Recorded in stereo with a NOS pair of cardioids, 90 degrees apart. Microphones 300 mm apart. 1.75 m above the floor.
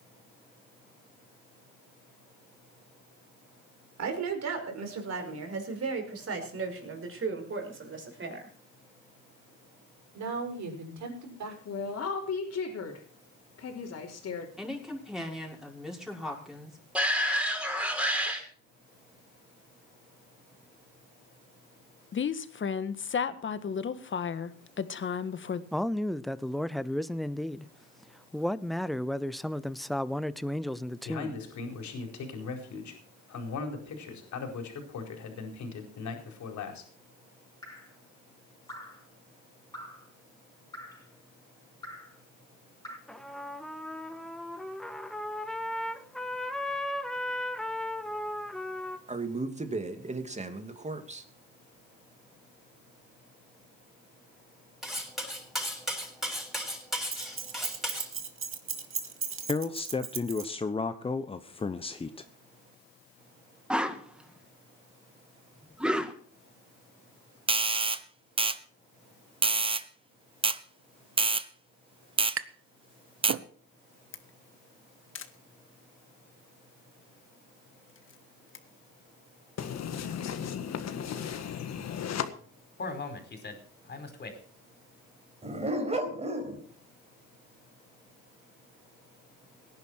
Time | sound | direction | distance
4.0 | a woman speaking | 65° right | 5 m
10.1 | a woman speaking | 70° right | 6.5 m
11.7 | a woman speaking | 55° left | 3.5 m
14.6 | a woman speaking | straight ahead | 6 m
16.9 | a shout | 5° right | 6 m
22.1 | a woman speaking | 40° left | 1.5 m
25.7 | a man speaking | straight ahead | 0.6 m
31.1 | a man speaking | 70° left | 4.5 m
37.6 | dripping | 10° left | 5.5 m
43.1 | a trumpet | straight ahead | 1.6 m
49.1 | a man speaking | 25° right | 2.5 m
54.8 | cutlery clinking | straight ahead | 6.5 m
57.1 | keys jangling | 45° right | 2 m
59.5 | a man speaking | 20° left | 0.9 m
63.7 | a whoosh | 5° right | 1.8 m
67.5 | a doorbell | 20° right | 1.0 m
72.4 | tapping | 50° right | 1.0 m
74.1 | a camera shutter | 45° left | 1.6 m
79.6 | a bird | 60° left | 1.7 m
82.8 | a man speaking | 35° left | 4.5 m
85.4 | a dog barking | 20° right | 4 m